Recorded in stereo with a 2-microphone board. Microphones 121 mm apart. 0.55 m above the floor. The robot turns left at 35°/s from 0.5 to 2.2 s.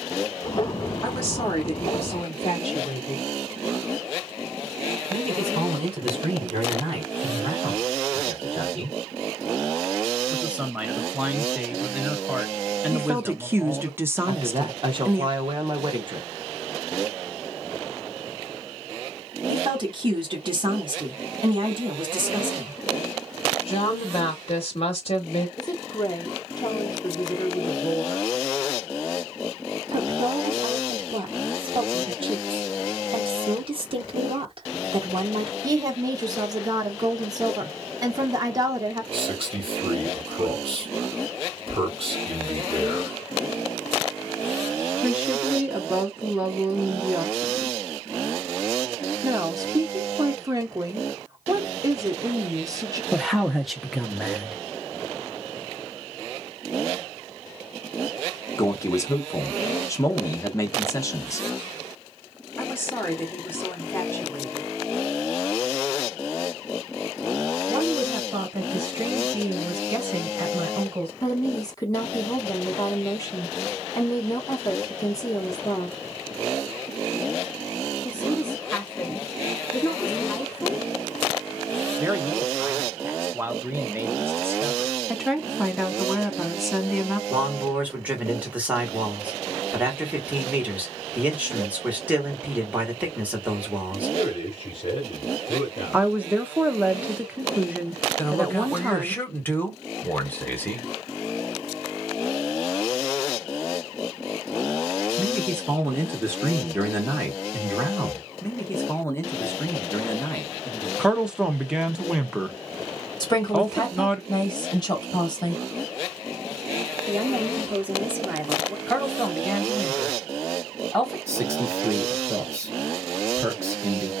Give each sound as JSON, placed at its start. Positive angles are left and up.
{"t": 1.0, "sound": "a woman speaking", "azimuth_deg": 135, "distance_m": 1.3}
{"t": 5.1, "sound": "a man speaking", "side_deg": -50, "distance_m": 1.8}
{"t": 10.3, "sound": "a man speaking", "side_deg": -10, "distance_m": 0.7}
{"t": 12.9, "sound": "a woman speaking", "side_deg": -20, "distance_m": 0.6}
{"t": 14.3, "sound": "a man speaking", "side_deg": -45, "distance_m": 0.9}
{"t": 19.5, "sound": "a woman speaking", "side_deg": -45, "distance_m": 1.5}
{"t": 23.7, "sound": "a woman speaking", "side_deg": 50, "distance_m": 1.0}
{"t": 25.6, "sound": "a woman speaking", "side_deg": 35, "distance_m": 0.8}
{"t": 29.9, "sound": "a woman speaking", "side_deg": -50, "distance_m": 1.2}
{"t": 35.6, "sound": "a woman speaking", "side_deg": -30, "distance_m": 0.8}
{"t": 39.1, "sound": "a man speaking", "side_deg": -50, "distance_m": 1.7}
{"t": 45.0, "sound": "a woman speaking", "side_deg": -10, "distance_m": 0.8}
{"t": 49.2, "sound": "a woman speaking", "side_deg": -30, "distance_m": 0.9}
{"t": 53.1, "sound": "a man speaking", "side_deg": 0, "distance_m": 0.7}
{"t": 58.6, "sound": "a man speaking", "side_deg": 25, "distance_m": 0.8}
{"t": 62.6, "sound": "a woman speaking", "side_deg": 20, "distance_m": 1.2}
{"t": 67.7, "sound": "a woman speaking", "side_deg": -25, "distance_m": 1.7}
{"t": 71.2, "sound": "a woman speaking", "side_deg": 30, "distance_m": 0.8}
{"t": 78.0, "sound": "a woman speaking", "side_deg": 10, "distance_m": 1.0}
{"t": 82.0, "sound": "a man speaking", "side_deg": -20, "distance_m": 0.6}
{"t": 85.1, "sound": "a woman speaking", "side_deg": 0, "distance_m": 0.8}
{"t": 87.3, "sound": "a man speaking", "side_deg": -15, "distance_m": 1.5}
{"t": 94.1, "sound": "a man speaking", "side_deg": 50, "distance_m": 1.2}
{"t": 95.9, "sound": "a woman speaking", "side_deg": -15, "distance_m": 0.6}
{"t": 98.2, "sound": "a man speaking", "side_deg": 15, "distance_m": 1.1}
{"t": 105.2, "sound": "a man speaking", "side_deg": -20, "distance_m": 1.0}
{"t": 108.4, "sound": "a man speaking", "side_deg": 20, "distance_m": 0.9}
{"t": 111.0, "sound": "a man speaking", "side_deg": -5, "distance_m": 0.6}
{"t": 113.2, "sound": "a woman speaking", "side_deg": 35, "distance_m": 1.1}
{"t": 117.1, "sound": "a woman speaking", "side_deg": -15, "distance_m": 1.0}
{"t": 118.9, "sound": "a man speaking", "side_deg": 5, "distance_m": 1.4}
{"t": 121.3, "sound": "a man speaking", "side_deg": -25, "distance_m": 0.7}